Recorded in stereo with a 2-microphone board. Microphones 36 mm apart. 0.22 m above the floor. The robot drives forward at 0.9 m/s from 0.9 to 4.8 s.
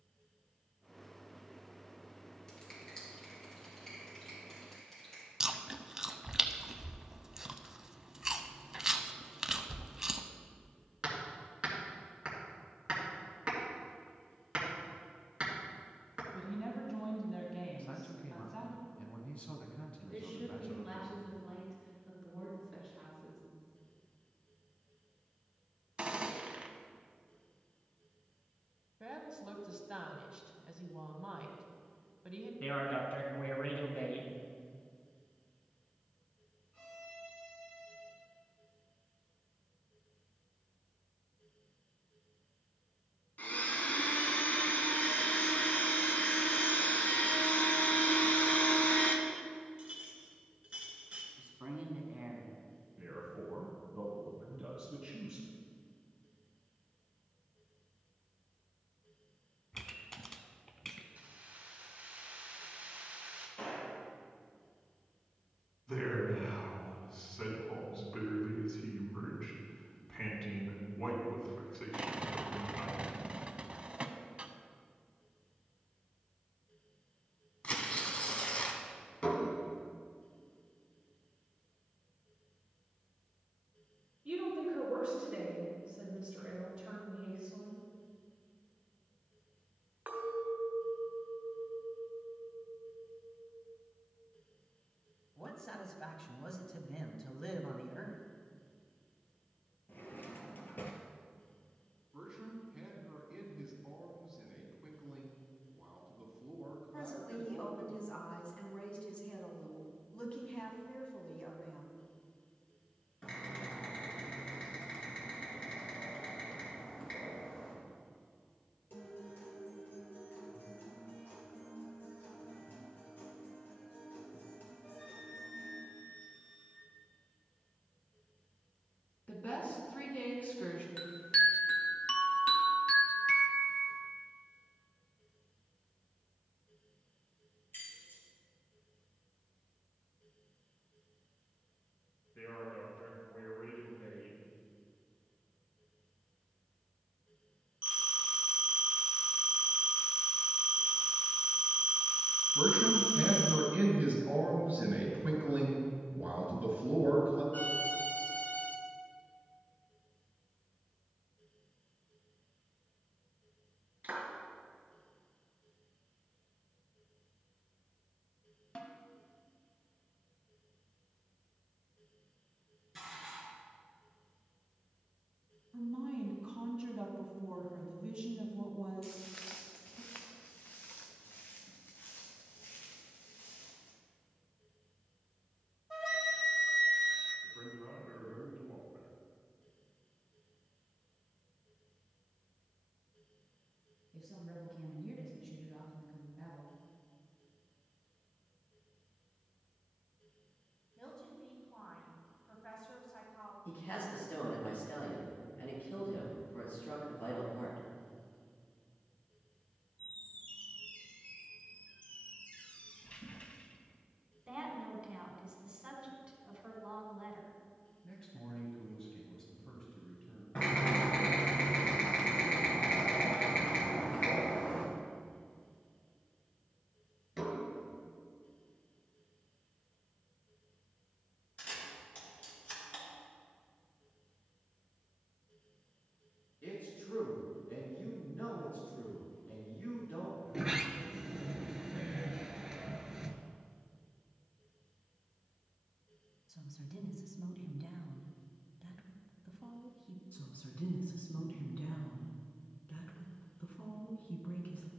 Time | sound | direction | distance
2.5 | a finger snap | 30° left (ahead or behind) | 3 m
5.4 | chewing | 20° right (ahead or behind) | 0.5 m
11.0 | hammering | 30° right (ahead or behind) | 2.5 m
16.3 | a woman speaking | 5° left (ahead or behind) | 1.5 m
17.8 | a man speaking | 35° left (ahead or behind) | 1.6 m
20.1 | a woman speaking | 5° left (ahead or behind) | 3 m
26.0 | a gunshot | 35° right (ahead or behind) | 0.8 m
29.0 | a woman speaking | 25° right (ahead or behind) | 1.1 m
32.6 | a man speaking | 50° left (ahead or behind) | 1.6 m
36.7 | a violin | 25° left (ahead or behind) | 3.5 m
43.4 | a blender | 60° left (ahead or behind) | 0.9 m
49.8 | a clink | 30° right (ahead or behind) | 1.9 m
51.4 | a man speaking | 50° right (ahead or behind) | 1.4 m
53.0 | a man speaking | 20° right (ahead or behind) | 1.5 m
59.7 | a pop | 15° left (ahead or behind) | 0.7 m
61.1 | keys jangling | 60° right (ahead or behind) | 1.6 m
63.6 | a gunshot | 45° left (ahead or behind) | 3.5 m
65.9 | a man speaking | 20° left (ahead or behind) | 2.5 m
71.9 | a rattle | 40° right (ahead or behind) | 0.5 m
77.6 | tearing paper | 40° left (ahead or behind) | 0.9 m
79.2 | dishes clattering | 35° left (ahead or behind) | 1.4 m
84.2 | a woman speaking | 20° right (ahead or behind) | 3.5 m
90.1 | a clink | 55° right (ahead or behind) | 1.6 m
95.4 | a man speaking | 15° left (ahead or behind) | 0.9 m
99.9 | a drawer | 75° left (ahead or behind) | 1.0 m
102.1 | a man speaking | 20° right (ahead or behind) | 1.5 m
106.9 | a woman speaking | 30° left (ahead or behind) | 1.5 m
113.2 | typing on a keyboard | 30° left (ahead or behind) | 3 m
118.9 | a guitar | 65° left (ahead or behind) | 3 m
124.8 | a flute | 25° left (ahead or behind) | 2.5 m
129.3 | a woman speaking | 55° left (ahead or behind) | 2 m
131.0 | a chime | 30° left (ahead or behind) | 1.1 m
137.7 | keys jangling | 75° left (ahead or behind) | 3 m
142.3 | a man speaking | 60° left (ahead or behind) | 3 m
147.8 | a phone ringing | 30° right (ahead or behind) | 2.5 m
152.6 | a man speaking | 55° right (ahead or behind) | 2.5 m
157.5 | a violin | 65° left (ahead or behind) | 0.8 m
164.0 | a clap | 60° right (ahead or behind) | 2.5 m
168.8 | a snare drum | 30° left (ahead or behind) | 0.9 m
172.9 | dishes clattering | centre (ahead or behind) | 2 m
175.7 | a woman speaking | 30° right (ahead or behind) | 1.7 m
179.0 | footsteps | 15° left (ahead or behind) | 0.9 m
185.9 | a flute | 10° right (ahead or behind) | 1.6 m
187.4 | a man speaking | 30° right (ahead or behind) | 1.5 m
194.1 | a woman speaking | centre (ahead or behind) | 2.5 m
201.0 | a woman speaking | 20° left (ahead or behind) | 1.3 m
203.7 | a man speaking | 70° left (ahead or behind) | 3.5 m
210.0 | a squeak | 40° left (ahead or behind) | 0.7 m
214.5 | a woman speaking | 30° right (ahead or behind) | 1.7 m
218.0 | a man speaking | 20° left (ahead or behind) | 1.4 m
220.6 | typing on a keyboard | 45° left (ahead or behind) | 3.5 m
227.4 | dishes clattering | 5° right (ahead or behind) | 2.5 m
231.6 | a camera shutter | 40° left (ahead or behind) | 3 m
236.6 | a man speaking | 60° left (ahead or behind) | 3 m
240.4 | a sliding door | 20° right (ahead or behind) | 0.7 m
246.5 | a woman speaking | 5° right (ahead or behind) | 1.0 m
250.3 | a woman speaking | 50° left (ahead or behind) | 1.8 m